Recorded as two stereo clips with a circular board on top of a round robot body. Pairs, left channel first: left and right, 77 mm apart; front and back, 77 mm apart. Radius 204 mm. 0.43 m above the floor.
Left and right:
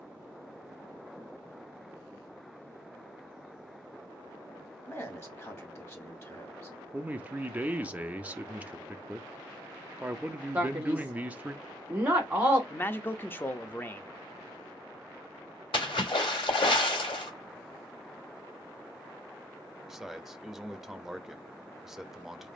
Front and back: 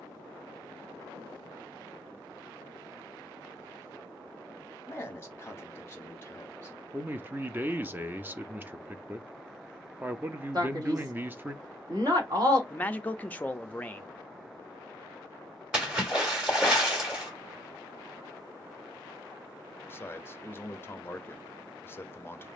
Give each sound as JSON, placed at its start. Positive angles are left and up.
{"t": 4.9, "sound": "a man speaking", "azimuth_deg": 45, "distance_m": 1.7}
{"t": 6.9, "sound": "a man speaking", "azimuth_deg": -145, "distance_m": 0.8}
{"t": 10.5, "sound": "a man speaking", "azimuth_deg": -160, "distance_m": 2.0}
{"t": 12.7, "sound": "a man speaking", "azimuth_deg": 50, "distance_m": 0.8}
{"t": 15.7, "sound": "a splash", "azimuth_deg": 100, "distance_m": 1.7}
{"t": 19.9, "sound": "a man speaking", "azimuth_deg": -10, "distance_m": 0.8}